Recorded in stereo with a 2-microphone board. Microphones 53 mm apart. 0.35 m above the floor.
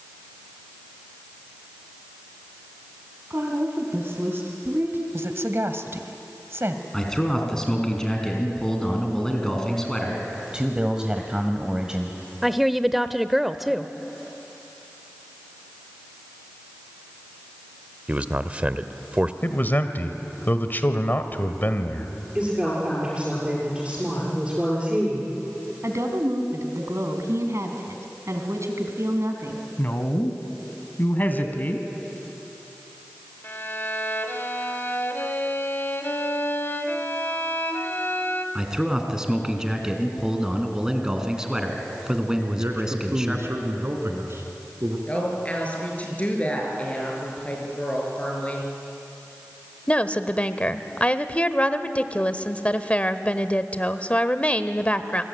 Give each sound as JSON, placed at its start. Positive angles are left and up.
{"t": 3.3, "sound": "a woman speaking", "side_deg": -40, "distance_m": 3.0}
{"t": 5.1, "sound": "a woman speaking", "side_deg": -50, "distance_m": 1.8}
{"t": 6.9, "sound": "a man speaking", "side_deg": 10, "distance_m": 4.0}
{"t": 10.5, "sound": "a man speaking", "side_deg": -15, "distance_m": 1.5}
{"t": 12.4, "sound": "a woman speaking", "side_deg": 0, "distance_m": 0.8}
{"t": 18.1, "sound": "a man speaking", "side_deg": -25, "distance_m": 0.9}
{"t": 19.4, "sound": "a man speaking", "side_deg": 40, "distance_m": 1.4}
{"t": 22.4, "sound": "a woman speaking", "side_deg": -20, "distance_m": 6.5}
{"t": 25.8, "sound": "a woman speaking", "side_deg": -65, "distance_m": 3.5}
{"t": 29.8, "sound": "a woman speaking", "side_deg": 35, "distance_m": 2.5}
{"t": 33.4, "sound": "a violin", "side_deg": 45, "distance_m": 1.8}
{"t": 38.5, "sound": "a man speaking", "side_deg": -10, "distance_m": 3.0}
{"t": 42.6, "sound": "a man speaking", "side_deg": -55, "distance_m": 3.5}
{"t": 45.1, "sound": "a woman speaking", "side_deg": 25, "distance_m": 6.0}
{"t": 49.9, "sound": "a woman speaking", "side_deg": 25, "distance_m": 1.0}